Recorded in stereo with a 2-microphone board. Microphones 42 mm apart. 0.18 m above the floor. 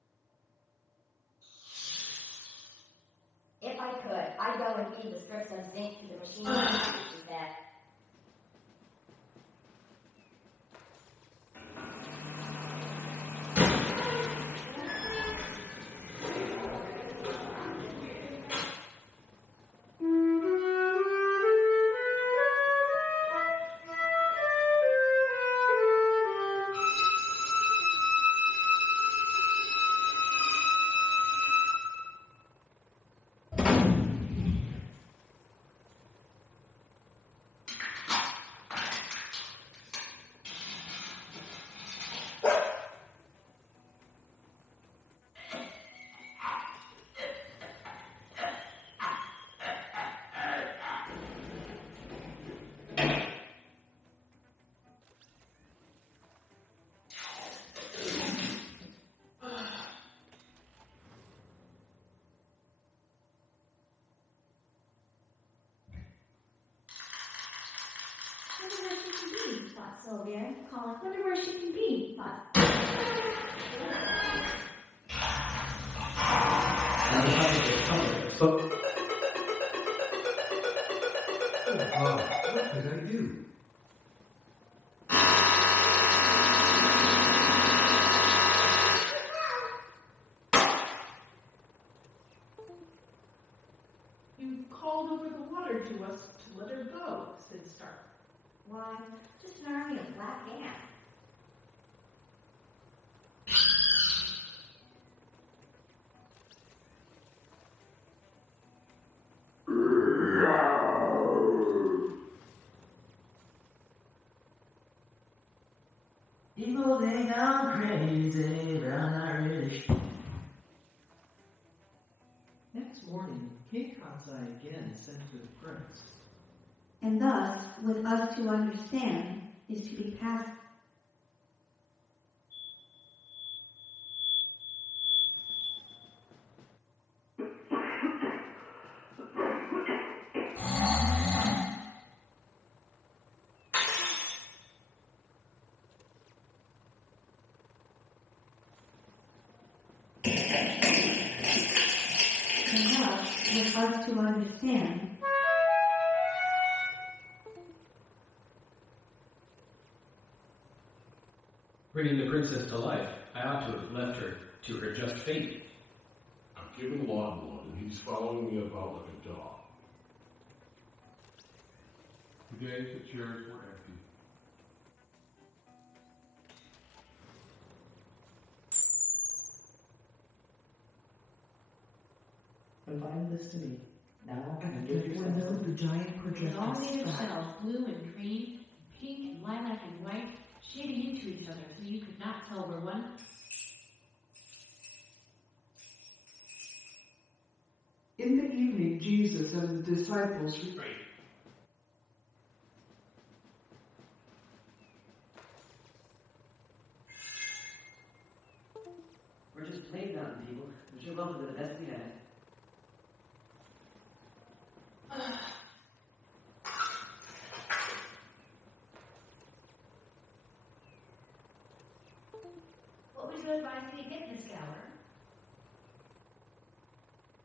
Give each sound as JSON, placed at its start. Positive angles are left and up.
{"t": 1.4, "sound": "laughter", "side_deg": 55, "distance_m": 1.9}
{"t": 3.6, "sound": "a woman speaking", "side_deg": 45, "distance_m": 1.6}
{"t": 6.4, "sound": "breathing", "side_deg": 10, "distance_m": 0.7}
{"t": 11.5, "sound": "a hair dryer", "side_deg": 60, "distance_m": 0.5}
{"t": 13.6, "sound": "a door slam", "side_deg": -35, "distance_m": 1.1}
{"t": 20.0, "sound": "a flute", "side_deg": 30, "distance_m": 0.9}
{"t": 26.7, "sound": "a violin", "side_deg": -20, "distance_m": 0.8}
{"t": 33.5, "sound": "a gunshot", "side_deg": -15, "distance_m": 0.5}
{"t": 37.7, "sound": "crushing", "side_deg": 20, "distance_m": 1.6}
{"t": 40.4, "sound": "dripping", "side_deg": 20, "distance_m": 1.1}
{"t": 42.4, "sound": "a dog barking", "side_deg": 75, "distance_m": 1.2}
{"t": 45.4, "sound": "a cough", "side_deg": 5, "distance_m": 1.7}
{"t": 51.1, "sound": "a sliding door", "side_deg": 35, "distance_m": 1.6}
{"t": 57.1, "sound": "tape being pulled", "side_deg": 15, "distance_m": 1.1}
{"t": 59.4, "sound": "breathing", "side_deg": 10, "distance_m": 0.9}
{"t": 65.9, "sound": "ticking", "side_deg": -25, "distance_m": 0.6}
{"t": 68.6, "sound": "a woman speaking", "side_deg": 30, "distance_m": 1.4}
{"t": 71.0, "sound": "a woman speaking", "side_deg": 30, "distance_m": 1.2}
{"t": 72.5, "sound": "a door slam", "side_deg": 20, "distance_m": 0.8}
{"t": 75.1, "sound": "a hiss", "side_deg": 20, "distance_m": 1.0}
{"t": 77.1, "sound": "a man speaking", "side_deg": 30, "distance_m": 1.5}
{"t": 78.6, "sound": "a ringtone", "side_deg": 55, "distance_m": 1.7}
{"t": 81.7, "sound": "a man speaking", "side_deg": -20, "distance_m": 1.2}
{"t": 85.1, "sound": "a drill", "side_deg": 55, "distance_m": 0.8}
{"t": 89.1, "sound": "a child speaking", "side_deg": 25, "distance_m": 1.2}
{"t": 90.5, "sound": "a clap", "side_deg": 5, "distance_m": 1.5}
{"t": 94.4, "sound": "a woman speaking", "side_deg": 20, "distance_m": 1.7}
{"t": 98.7, "sound": "a woman speaking", "side_deg": 40, "distance_m": 1.8}
{"t": 103.5, "sound": "a bird", "side_deg": 45, "distance_m": 1.3}
{"t": 109.7, "sound": "a scream", "side_deg": 5, "distance_m": 1.7}
{"t": 116.6, "sound": "singing", "side_deg": 45, "distance_m": 1.9}
{"t": 119.9, "sound": "an explosion", "side_deg": -10, "distance_m": 1.2}
{"t": 122.7, "sound": "a woman speaking", "side_deg": 10, "distance_m": 1.3}
{"t": 127.0, "sound": "a woman speaking", "side_deg": 0, "distance_m": 1.8}
{"t": 132.5, "sound": "an explosion", "side_deg": 5, "distance_m": 1.0}
{"t": 137.4, "sound": "a cough", "side_deg": 5, "distance_m": 1.1}
{"t": 140.6, "sound": "snoring", "side_deg": 40, "distance_m": 1.2}
{"t": 143.7, "sound": "cutlery clinking", "side_deg": 55, "distance_m": 1.5}
{"t": 150.2, "sound": "crushing", "side_deg": -20, "distance_m": 0.9}
{"t": 152.7, "sound": "a woman speaking", "side_deg": -15, "distance_m": 1.5}
{"t": 155.2, "sound": "a flute", "side_deg": -20, "distance_m": 0.5}
{"t": 161.9, "sound": "a man speaking", "side_deg": 20, "distance_m": 1.8}
{"t": 166.6, "sound": "a man speaking", "side_deg": 25, "distance_m": 1.6}
{"t": 172.5, "sound": "a man speaking", "side_deg": -30, "distance_m": 1.1}
{"t": 178.7, "sound": "a camera shutter", "side_deg": 40, "distance_m": 1.0}
{"t": 182.9, "sound": "a man speaking", "side_deg": 20, "distance_m": 1.1}
{"t": 184.6, "sound": "a woman speaking", "side_deg": 45, "distance_m": 1.6}
{"t": 186.3, "sound": "a woman speaking", "side_deg": 35, "distance_m": 1.6}
{"t": 193.2, "sound": "keys jangling", "side_deg": 30, "distance_m": 1.2}
{"t": 198.2, "sound": "a woman speaking", "side_deg": 25, "distance_m": 1.8}
{"t": 200.8, "sound": "a man speaking", "side_deg": 40, "distance_m": 1.9}
{"t": 207.1, "sound": "a squeak", "side_deg": -60, "distance_m": 0.7}
{"t": 209.5, "sound": "a man speaking", "side_deg": 20, "distance_m": 1.2}
{"t": 215.1, "sound": "breathing", "side_deg": 15, "distance_m": 0.7}
{"t": 216.6, "sound": "a dropped coin", "side_deg": 40, "distance_m": 0.8}
{"t": 223.1, "sound": "a woman speaking", "side_deg": 45, "distance_m": 1.9}